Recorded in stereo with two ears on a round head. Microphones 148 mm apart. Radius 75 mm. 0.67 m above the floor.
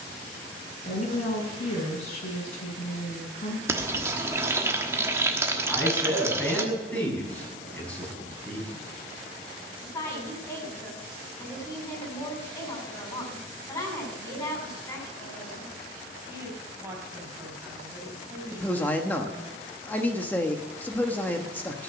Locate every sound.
0.8 s a woman speaking: 40° left (ahead or behind), 6 m
3.7 s frying: 15° right (ahead or behind), 1.3 m
5.7 s a man speaking: 10° left (ahead or behind), 6 m
9.8 s a woman speaking: 15° left (ahead or behind), 6.5 m
16.3 s a woman speaking: 10° right (ahead or behind), 5.5 m
18.5 s a man speaking: 10° left (ahead or behind), 1.2 m